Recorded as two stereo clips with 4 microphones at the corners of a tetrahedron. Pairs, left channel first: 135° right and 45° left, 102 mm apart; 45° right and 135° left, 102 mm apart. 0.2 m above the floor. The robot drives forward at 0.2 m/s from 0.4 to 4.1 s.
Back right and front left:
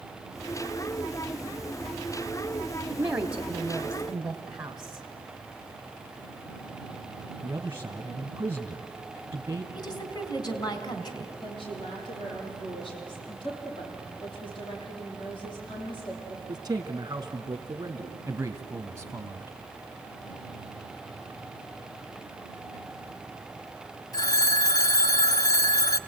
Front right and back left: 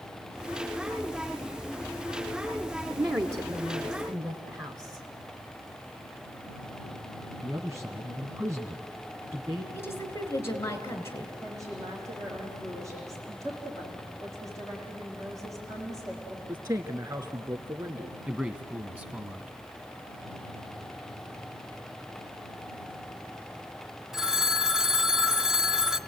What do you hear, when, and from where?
2.9 s a woman speaking: 115° left, 1.3 m; by 5.1 s 125° left, 1.4 m
7.4 s a man speaking: 95° left, 1.4 m
9.7 s a woman speaking: 100° right, 2 m
11.4 s a woman speaking: 165° right, 8 m
16.5 s a man speaking: 95° left, 2 m
18.3 s a man speaking: 80° left, 1.2 m
24.1 s a phone ringing: 145° right, 0.7 m